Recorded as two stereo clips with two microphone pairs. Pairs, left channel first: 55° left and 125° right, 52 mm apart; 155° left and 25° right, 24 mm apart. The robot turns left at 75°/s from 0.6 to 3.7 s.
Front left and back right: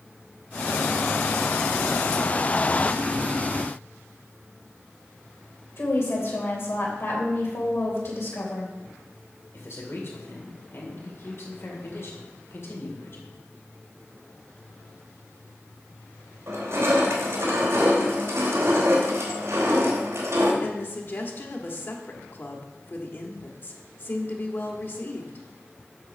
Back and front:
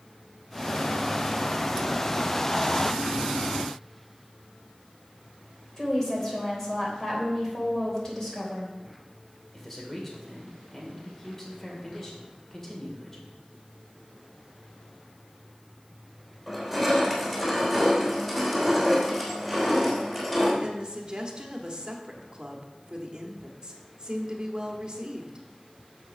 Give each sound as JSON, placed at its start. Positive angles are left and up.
{"t": 5.8, "sound": "a woman speaking", "azimuth_deg": 80, "distance_m": 3.0}
{"t": 9.5, "sound": "a man speaking", "azimuth_deg": 80, "distance_m": 2.0}
{"t": 16.5, "sound": "crushing", "azimuth_deg": -125, "distance_m": 3.0}
{"t": 20.6, "sound": "a woman speaking", "azimuth_deg": 20, "distance_m": 1.5}